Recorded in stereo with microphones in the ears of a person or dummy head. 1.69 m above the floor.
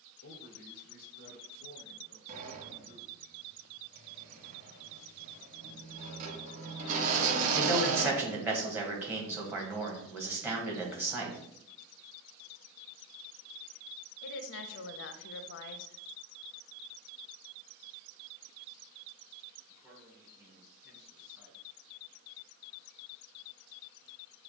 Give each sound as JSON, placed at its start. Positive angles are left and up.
{"t": 0.2, "sound": "a man speaking", "side_deg": 60, "distance_m": 1.1}
{"t": 2.3, "sound": "a sliding door", "side_deg": -45, "distance_m": 0.9}
{"t": 7.5, "sound": "a man speaking", "side_deg": -10, "distance_m": 1.3}
{"t": 14.2, "sound": "a woman speaking", "side_deg": 80, "distance_m": 0.6}
{"t": 19.7, "sound": "a man speaking", "side_deg": -15, "distance_m": 2.0}